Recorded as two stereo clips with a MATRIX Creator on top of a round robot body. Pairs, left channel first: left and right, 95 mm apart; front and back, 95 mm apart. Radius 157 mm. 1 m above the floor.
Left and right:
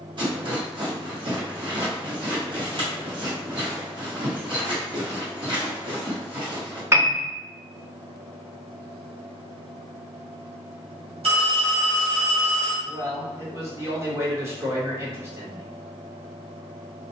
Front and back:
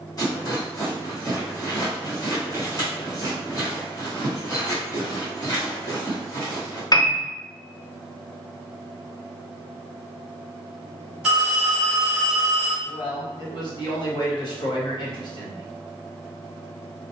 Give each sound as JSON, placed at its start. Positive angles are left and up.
{"t": 0.2, "sound": "a rattle", "azimuth_deg": -55, "distance_m": 1.3}
{"t": 6.9, "sound": "a piano", "azimuth_deg": -35, "distance_m": 0.9}
{"t": 11.2, "sound": "a phone ringing", "azimuth_deg": -100, "distance_m": 0.7}
{"t": 12.8, "sound": "a man speaking", "azimuth_deg": -30, "distance_m": 1.3}